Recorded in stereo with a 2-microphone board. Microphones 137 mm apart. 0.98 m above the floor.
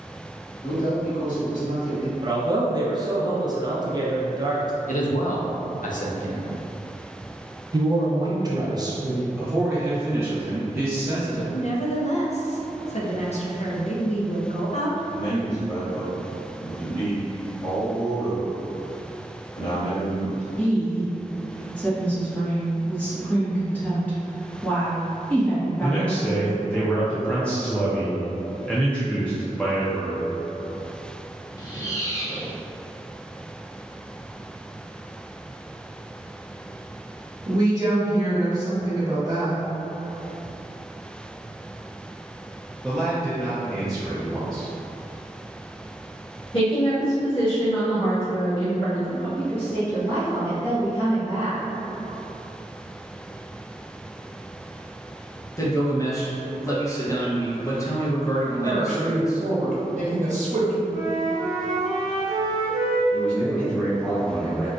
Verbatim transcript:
Bravo, they were so hopeless and altogether in the darkness. It is well, I said again. He wore a white dress with... Before we had finished with him, his sensitive... Nevertheless, said the master hurriedly, we will go out. Thank you, Sparrow. Indeed, all will go. Now let him go. Eve, said Missus Vrain with supreme contempt. Why, he hadn't got... The next day, they were at the Prince's levee and introduced by Emperor. We down here know something about that. The lad did not answer at once. Taking up his position on the hearthrug in front of the fire. You could stake your life on it, they'll be coming back. Then Gilgamesh let me sit down and eat, but tell me regarding the matter. Started moving forward, making a swift... It was nearly three o'clock when I read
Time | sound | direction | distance
0.6 | a man speaking | 75° left (ahead or behind) | 1.6 m
2.2 | a man speaking | 30° right (ahead or behind) | 0.6 m
4.9 | a man speaking | 70° left (ahead or behind) | 0.6 m
7.7 | a man speaking | 30° right (ahead or behind) | 0.6 m
9.4 | a man speaking | 20° right (ahead or behind) | 1.2 m
11.5 | a woman speaking | 55° left (ahead or behind) | 0.6 m
15.1 | a man speaking | 40° left (ahead or behind) | 1.2 m
20.6 | a woman speaking | 10° left (ahead or behind) | 1.2 m
25.8 | a man speaking | 10° left (ahead or behind) | 0.5 m
31.6 | a squeak | 25° left (ahead or behind) | 0.6 m
37.5 | a woman speaking | 30° right (ahead or behind) | 0.7 m
42.8 | a man speaking | centre (ahead or behind) | 0.6 m
46.5 | a woman speaking | 40° left (ahead or behind) | 1.4 m
49.4 | a woman speaking | 20° left (ahead or behind) | 1.2 m
55.6 | a man speaking | 25° left (ahead or behind) | 0.7 m
58.6 | a woman speaking | 60° right (ahead or behind) | 1.0 m
60.9 | a flute | 30° right (ahead or behind) | 0.7 m
63.1 | a man speaking | 10° left (ahead or behind) | 0.6 m